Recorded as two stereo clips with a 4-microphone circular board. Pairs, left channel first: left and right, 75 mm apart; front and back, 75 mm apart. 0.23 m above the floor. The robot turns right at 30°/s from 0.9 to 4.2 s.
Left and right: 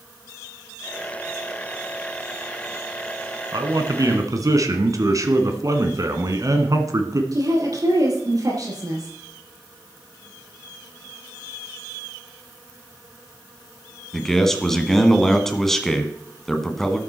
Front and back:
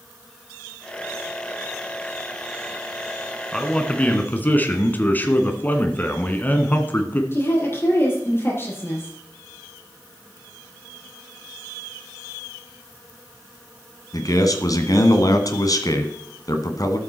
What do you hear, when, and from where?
3.5 s a man speaking: 80° right, 1.9 m; by 7.2 s 60° right, 1.9 m
7.3 s a woman speaking: 55° right, 6.5 m
14.1 s a man speaking: 5° left, 1.9 m